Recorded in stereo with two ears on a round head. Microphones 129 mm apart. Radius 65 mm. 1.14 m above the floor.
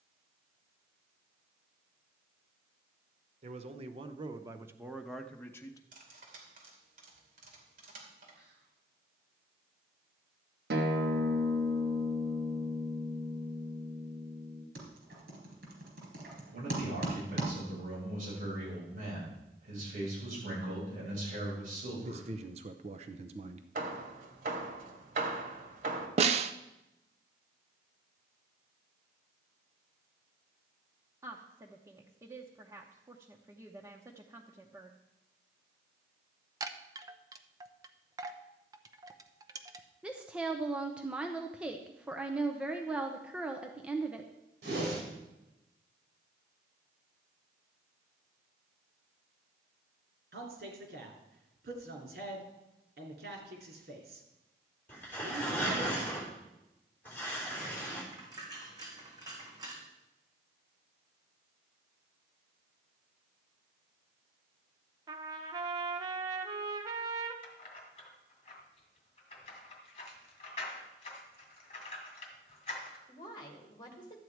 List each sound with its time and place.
3.4 s a man speaking: 50° right (ahead or behind), 1.1 m; by 5.8 s 25° left (ahead or behind), 0.8 m
5.9 s cutlery clinking: 55° right (ahead or behind), 2.5 m
8.3 s whispering: 20° left (ahead or behind), 5.5 m
10.7 s a guitar: 80° right, 1.3 m
14.8 s typing on a keyboard: 75° right (ahead or behind), 3.5 m
16.5 s a man speaking: 55° right (ahead or behind), 6 m
22.1 s a man speaking: 45° right (ahead or behind), 0.7 m
23.8 s hammering: 70° right (ahead or behind), 1.7 m
26.2 s a snare drum: 45° right (ahead or behind), 0.6 m
31.2 s a woman speaking: 20° right (ahead or behind), 0.8 m
36.6 s a chime: 25° right (ahead or behind), 0.7 m
40.0 s a woman speaking: 5° right (ahead or behind), 0.7 m
44.6 s a whoosh: 75° right (ahead or behind), 4.5 m
50.3 s a man speaking: 80° right, 3 m
54.9 s tearing paper: 15° left (ahead or behind), 4 m
58.1 s a dropped coin: 25° right (ahead or behind), 3 m
65.1 s a trumpet: 25° right (ahead or behind), 1.0 m
67.4 s keys jangling: 40° left (ahead or behind), 2 m
73.1 s a woman speaking: 30° left (ahead or behind), 2 m